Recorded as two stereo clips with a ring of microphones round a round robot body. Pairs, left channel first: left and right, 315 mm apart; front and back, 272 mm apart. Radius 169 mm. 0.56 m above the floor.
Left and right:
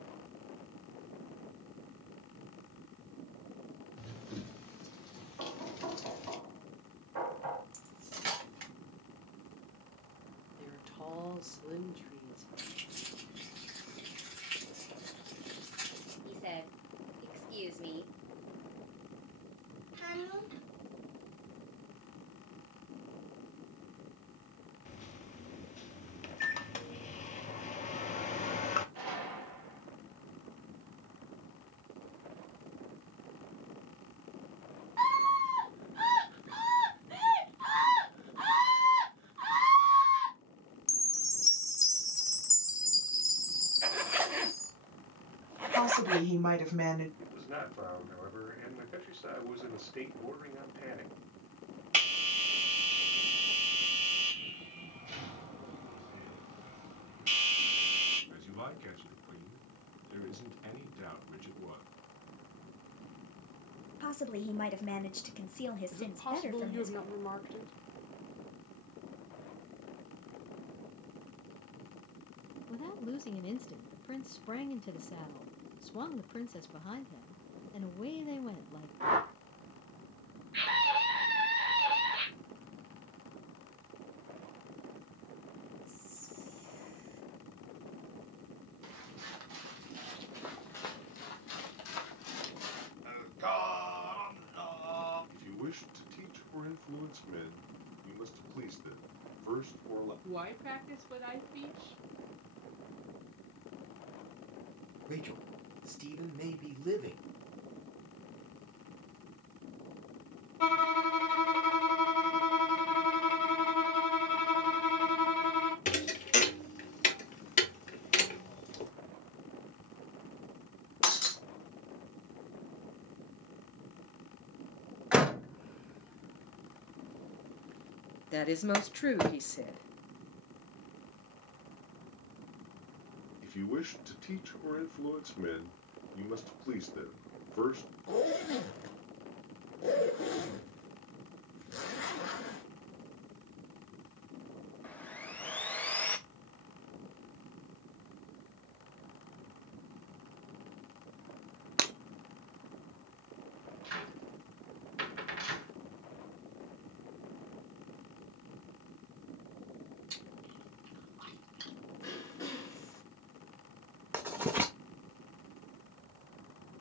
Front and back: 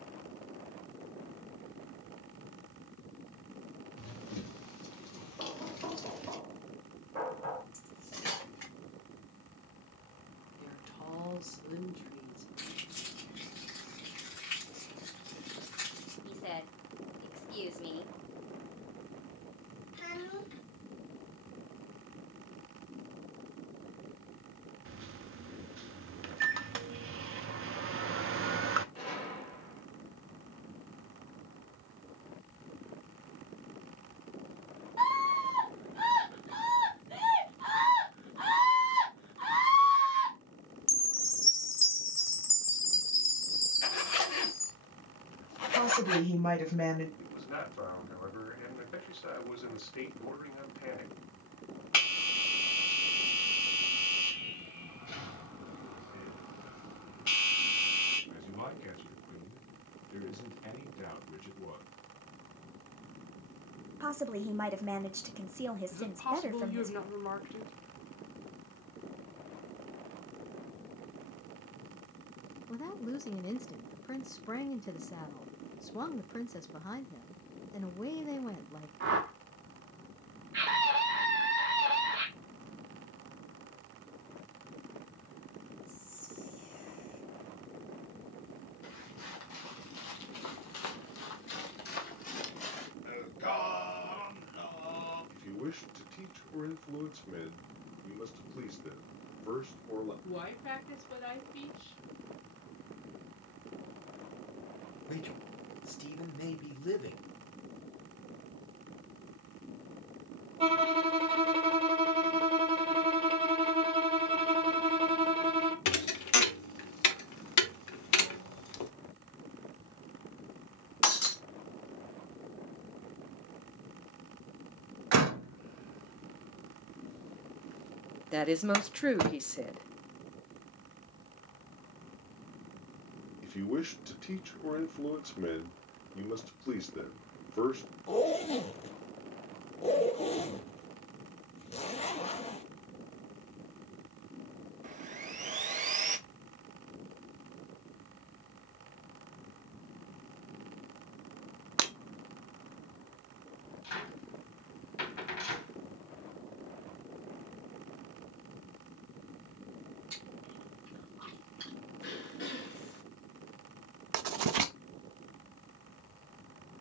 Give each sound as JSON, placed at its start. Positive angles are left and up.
{"t": 4.0, "sound": "running footsteps", "azimuth_deg": 0, "distance_m": 2.0}
{"t": 5.4, "sound": "knocking", "azimuth_deg": -95, "distance_m": 2.0}
{"t": 7.7, "sound": "cutlery clinking", "azimuth_deg": -80, "distance_m": 1.9}
{"t": 10.6, "sound": "a woman speaking", "azimuth_deg": 0, "distance_m": 1.7}
{"t": 12.6, "sound": "keys jangling", "azimuth_deg": -20, "distance_m": 2.5}
{"t": 16.2, "sound": "a woman speaking", "azimuth_deg": -25, "distance_m": 1.6}
{"t": 19.9, "sound": "a child speaking", "azimuth_deg": -45, "distance_m": 1.5}
{"t": 24.9, "sound": "a microwave", "azimuth_deg": 150, "distance_m": 0.6}
{"t": 28.9, "sound": "a gunshot", "azimuth_deg": -75, "distance_m": 2.0}
{"t": 35.0, "sound": "a scream", "azimuth_deg": -110, "distance_m": 1.9}
{"t": 40.9, "sound": "a chime", "azimuth_deg": 15, "distance_m": 1.4}
{"t": 43.8, "sound": "a zipper", "azimuth_deg": -5, "distance_m": 0.6}
{"t": 45.7, "sound": "a woman speaking", "azimuth_deg": -60, "distance_m": 2.5}
{"t": 47.2, "sound": "a man speaking", "azimuth_deg": -25, "distance_m": 2.5}
{"t": 51.9, "sound": "a bell", "azimuth_deg": -25, "distance_m": 3.0}
{"t": 58.3, "sound": "a man speaking", "azimuth_deg": -55, "distance_m": 2.5}
{"t": 64.0, "sound": "a woman speaking", "azimuth_deg": 110, "distance_m": 1.0}
{"t": 65.9, "sound": "a woman speaking", "azimuth_deg": 15, "distance_m": 1.3}
{"t": 72.7, "sound": "a woman speaking", "azimuth_deg": 55, "distance_m": 0.6}
{"t": 79.0, "sound": "a whoosh", "azimuth_deg": -150, "distance_m": 1.5}
{"t": 80.5, "sound": "a scream", "azimuth_deg": -110, "distance_m": 1.4}
{"t": 85.9, "sound": "whispering", "azimuth_deg": -30, "distance_m": 3.0}
{"t": 88.8, "sound": "footsteps", "azimuth_deg": -55, "distance_m": 1.3}
{"t": 93.0, "sound": "singing", "azimuth_deg": -60, "distance_m": 1.7}
{"t": 95.3, "sound": "a man speaking", "azimuth_deg": -90, "distance_m": 2.0}
{"t": 100.2, "sound": "a woman speaking", "azimuth_deg": -40, "distance_m": 2.0}
{"t": 105.1, "sound": "a man speaking", "azimuth_deg": -30, "distance_m": 2.0}
{"t": 110.6, "sound": "a violin", "azimuth_deg": 110, "distance_m": 0.9}
{"t": 115.8, "sound": "a thud", "azimuth_deg": 20, "distance_m": 0.7}
{"t": 121.0, "sound": "breaking glass", "azimuth_deg": 35, "distance_m": 1.0}
{"t": 125.1, "sound": "a door slam", "azimuth_deg": -175, "distance_m": 0.6}
{"t": 128.3, "sound": "a woman speaking", "azimuth_deg": 95, "distance_m": 0.8}
{"t": 133.4, "sound": "a man speaking", "azimuth_deg": 50, "distance_m": 1.5}
{"t": 138.1, "sound": "a zipper", "azimuth_deg": 60, "distance_m": 0.7}
{"t": 144.8, "sound": "sawing", "azimuth_deg": 170, "distance_m": 0.5}
{"t": 151.8, "sound": "breaking glass", "azimuth_deg": -145, "distance_m": 0.5}
{"t": 153.8, "sound": "a cupboard door", "azimuth_deg": -35, "distance_m": 2.5}
{"t": 160.1, "sound": "chewing", "azimuth_deg": -95, "distance_m": 2.0}
{"t": 162.0, "sound": "throat clearing", "azimuth_deg": 15, "distance_m": 1.4}
{"t": 164.1, "sound": "writing", "azimuth_deg": -175, "distance_m": 0.5}